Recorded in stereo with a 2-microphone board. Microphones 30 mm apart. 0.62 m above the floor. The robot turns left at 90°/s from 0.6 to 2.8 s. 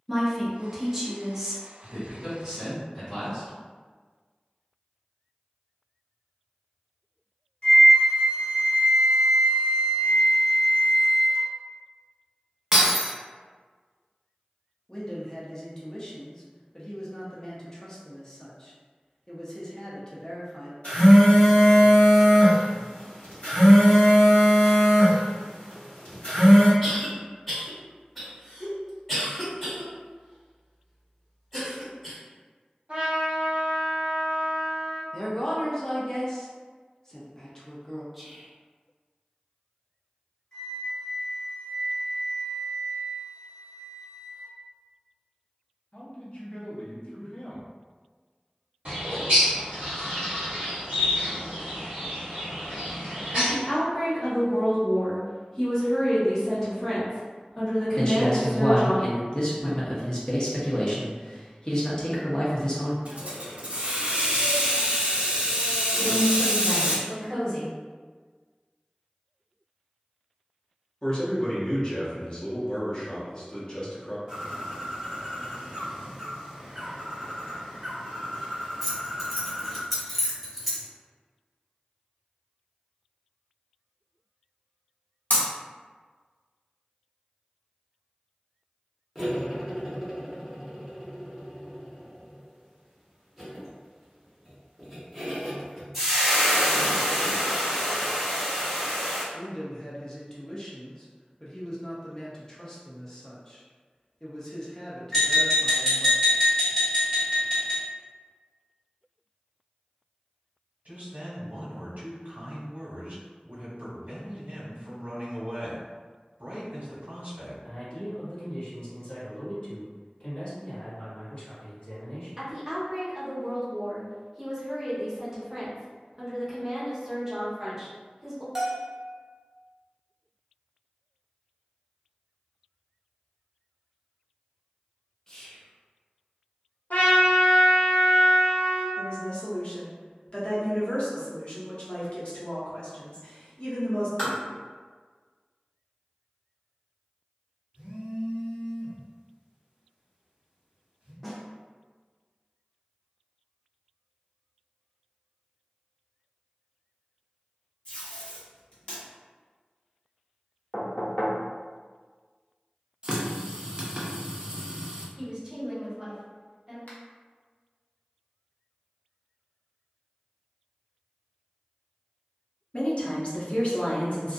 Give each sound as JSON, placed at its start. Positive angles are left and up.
{"t": 0.1, "sound": "a woman speaking", "side_deg": -5, "distance_m": 0.5}
{"t": 1.8, "sound": "a man speaking", "azimuth_deg": -100, "distance_m": 1.7}
{"t": 7.6, "sound": "a flute", "side_deg": 45, "distance_m": 0.9}
{"t": 12.7, "sound": "breaking glass", "side_deg": -15, "distance_m": 0.7}
{"t": 14.9, "sound": "a man speaking", "side_deg": 20, "distance_m": 0.5}
{"t": 20.8, "sound": "a phone buzzing", "side_deg": 40, "distance_m": 1.3}
{"t": 26.8, "sound": "a cough", "side_deg": -5, "distance_m": 1.7}
{"t": 32.9, "sound": "a trumpet", "side_deg": -45, "distance_m": 1.1}
{"t": 35.1, "sound": "a woman speaking", "side_deg": 20, "distance_m": 0.5}
{"t": 38.1, "sound": "whispering", "side_deg": -5, "distance_m": 0.6}
{"t": 40.5, "sound": "a flute", "side_deg": 25, "distance_m": 0.8}
{"t": 45.9, "sound": "a man speaking", "side_deg": 40, "distance_m": 0.7}
{"t": 48.9, "sound": "a bird", "side_deg": -40, "distance_m": 1.6}
{"t": 53.3, "sound": "a woman speaking", "side_deg": 5, "distance_m": 0.9}
{"t": 58.0, "sound": "a man speaking", "side_deg": 25, "distance_m": 0.7}
{"t": 63.0, "sound": "a hiss", "side_deg": -50, "distance_m": 0.6}
{"t": 66.0, "sound": "a woman speaking", "side_deg": 10, "distance_m": 1.7}
{"t": 71.0, "sound": "a man speaking", "side_deg": 25, "distance_m": 0.7}
{"t": 74.3, "sound": "a bird", "side_deg": -20, "distance_m": 0.9}
{"t": 78.8, "sound": "keys jangling", "side_deg": 0, "distance_m": 0.9}
{"t": 85.3, "sound": "breaking glass", "side_deg": 65, "distance_m": 0.7}
{"t": 89.2, "sound": "cutlery clinking", "side_deg": -5, "distance_m": 1.1}
{"t": 95.9, "sound": "frying", "side_deg": -5, "distance_m": 1.9}
{"t": 99.3, "sound": "a man speaking", "side_deg": 20, "distance_m": 0.6}
{"t": 105.1, "sound": "tapping", "side_deg": 10, "distance_m": 1.5}
{"t": 110.8, "sound": "a man speaking", "side_deg": -65, "distance_m": 1.2}
{"t": 117.6, "sound": "a man speaking", "side_deg": 35, "distance_m": 1.4}
{"t": 122.4, "sound": "a woman speaking", "side_deg": -20, "distance_m": 0.9}
{"t": 128.6, "sound": "a bell", "side_deg": -15, "distance_m": 0.6}
{"t": 135.3, "sound": "whispering", "side_deg": 20, "distance_m": 0.5}
{"t": 136.9, "sound": "a trumpet", "side_deg": 75, "distance_m": 0.6}
{"t": 139.0, "sound": "a woman speaking", "side_deg": 40, "distance_m": 0.9}
{"t": 144.2, "sound": "tapping", "side_deg": 35, "distance_m": 1.7}
{"t": 147.7, "sound": "a phone buzzing", "side_deg": -45, "distance_m": 1.3}
{"t": 151.2, "sound": "a snare drum", "side_deg": 0, "distance_m": 0.5}
{"t": 157.8, "sound": "tape being pulled", "side_deg": 45, "distance_m": 1.6}
{"t": 160.7, "sound": "knocking", "side_deg": 35, "distance_m": 0.9}
{"t": 163.0, "sound": "a running tap", "side_deg": -35, "distance_m": 0.6}
{"t": 165.2, "sound": "a woman speaking", "side_deg": -25, "distance_m": 1.1}
{"t": 166.9, "sound": "a finger snap", "side_deg": 60, "distance_m": 0.6}
{"t": 172.7, "sound": "a woman speaking", "side_deg": 40, "distance_m": 0.7}